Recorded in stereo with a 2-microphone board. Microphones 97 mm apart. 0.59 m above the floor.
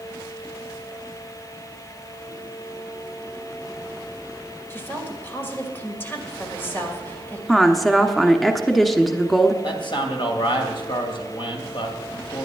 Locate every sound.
4.7 s a woman speaking: 20° left (ahead or behind), 2 m
7.5 s a woman speaking: centre (ahead or behind), 0.9 m
9.6 s a man speaking: 60° left (ahead or behind), 2 m